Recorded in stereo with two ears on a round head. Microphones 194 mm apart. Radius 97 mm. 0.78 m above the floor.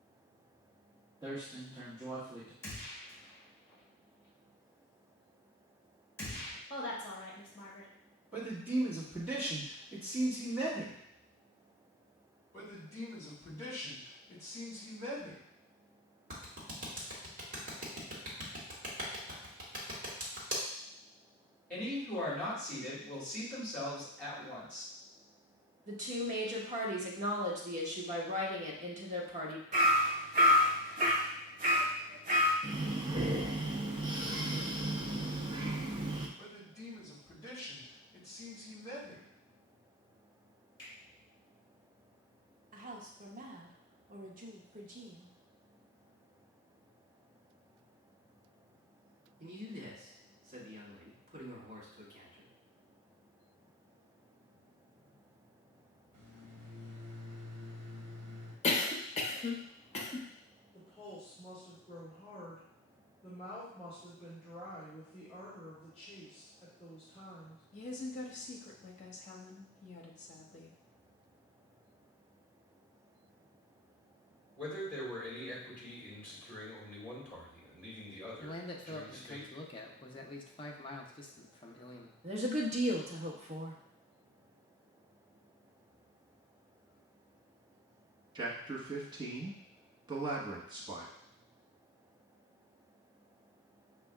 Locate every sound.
1.2 s a man speaking: 15° right (ahead or behind), 1.3 m
2.6 s a gunshot: 10° left (ahead or behind), 1.6 m
6.7 s a woman speaking: 25° left (ahead or behind), 1.2 m
8.3 s a man speaking: 5° right (ahead or behind), 1.5 m
12.5 s a man speaking: 15° left (ahead or behind), 2.5 m
16.3 s a clap: 40° right (ahead or behind), 1.2 m
21.7 s a woman speaking: 5° left (ahead or behind), 2.5 m
25.9 s a woman speaking: 35° right (ahead or behind), 1.1 m
29.7 s hammering: 35° right (ahead or behind), 1.0 m
32.6 s breathing: 20° right (ahead or behind), 0.5 m
36.4 s a man speaking: 15° left (ahead or behind), 2 m
40.8 s a finger snap: 20° left (ahead or behind), 2.5 m
42.7 s a woman speaking: 40° right (ahead or behind), 0.8 m
49.4 s a man speaking: 35° right (ahead or behind), 1.8 m
56.1 s a microwave: 80° right, 1.1 m
58.6 s a cough: 30° left (ahead or behind), 0.8 m
60.7 s a woman speaking: centre (ahead or behind), 1.7 m
67.7 s a woman speaking: 35° left (ahead or behind), 1.1 m
74.6 s a man speaking: 5° left (ahead or behind), 2 m
78.4 s a man speaking: 25° left (ahead or behind), 0.6 m
82.2 s a woman speaking: 30° right (ahead or behind), 0.9 m
88.3 s a man speaking: 20° right (ahead or behind), 1.1 m